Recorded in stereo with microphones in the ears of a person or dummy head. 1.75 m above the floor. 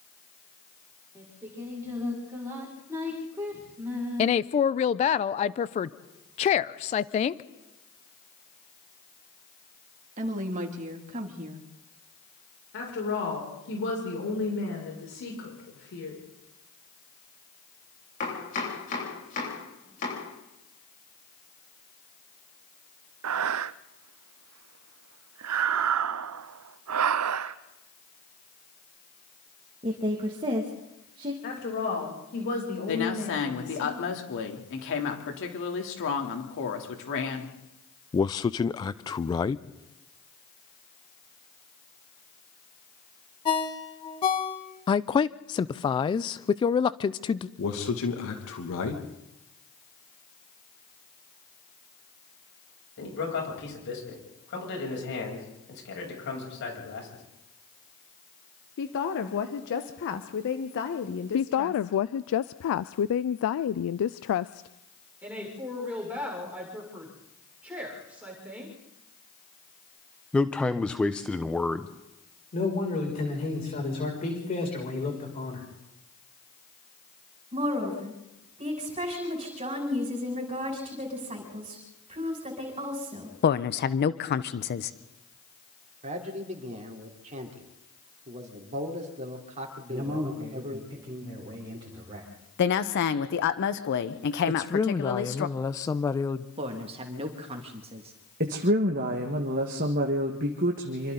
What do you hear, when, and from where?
1.1 s singing: 15° right (ahead or behind), 6 m
4.2 s a woman speaking: 35° left (ahead or behind), 0.6 m
10.2 s a woman speaking: 40° right (ahead or behind), 3 m
12.7 s a woman speaking: 70° left (ahead or behind), 7 m
18.2 s chopping: 45° left (ahead or behind), 9.5 m
23.2 s breathing: 85° right, 0.6 m
29.8 s a woman speaking: 25° right (ahead or behind), 2.5 m
31.4 s a woman speaking: 45° left (ahead or behind), 8.5 m
32.9 s a woman speaking: 65° left (ahead or behind), 3.5 m
38.1 s a man speaking: 20° left (ahead or behind), 0.6 m
43.5 s a ringtone: 25° left (ahead or behind), 1.7 m
44.9 s a man speaking: 25° left (ahead or behind), 0.6 m
47.6 s a man speaking: 75° left (ahead or behind), 2.5 m
53.0 s a man speaking: 60° left (ahead or behind), 8.5 m
58.8 s a woman speaking: 60° left (ahead or behind), 1.4 m
61.3 s a woman speaking: 70° left (ahead or behind), 0.5 m
65.2 s a woman speaking: 10° right (ahead or behind), 7 m
70.3 s a man speaking: 5° left (ahead or behind), 1.1 m
72.5 s a man speaking: 35° left (ahead or behind), 7 m
77.5 s a woman speaking: 30° right (ahead or behind), 7 m
83.4 s a woman speaking: 50° left (ahead or behind), 0.9 m
86.0 s a man speaking: 40° right (ahead or behind), 4 m
89.9 s a man speaking: 20° right (ahead or behind), 4.5 m
92.6 s a woman speaking: 55° left (ahead or behind), 1.3 m
94.5 s a woman speaking: 20° left (ahead or behind), 0.7 m
96.6 s a woman speaking: 30° right (ahead or behind), 2.5 m
98.4 s a woman speaking: 45° right (ahead or behind), 1.8 m